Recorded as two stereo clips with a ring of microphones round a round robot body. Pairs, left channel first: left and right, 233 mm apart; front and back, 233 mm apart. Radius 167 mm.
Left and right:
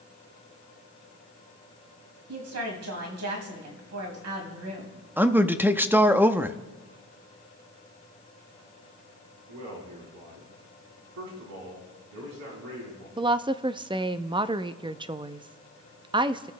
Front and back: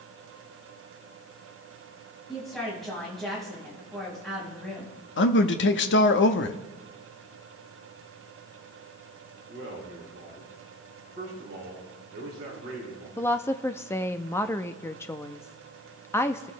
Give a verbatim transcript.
He had started jawing Jackson again before I was out of the room. I'm going to take Star over it. Well, first of all, there was that raven. Philosophers say, moderate your joys. I say,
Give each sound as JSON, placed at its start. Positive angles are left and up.
{"t": 2.3, "sound": "a woman speaking", "azimuth_deg": -90, "distance_m": 4.5}
{"t": 5.2, "sound": "a man speaking", "azimuth_deg": -10, "distance_m": 1.0}
{"t": 9.5, "sound": "a man speaking", "azimuth_deg": -115, "distance_m": 6.0}
{"t": 13.2, "sound": "a woman speaking", "azimuth_deg": -60, "distance_m": 0.5}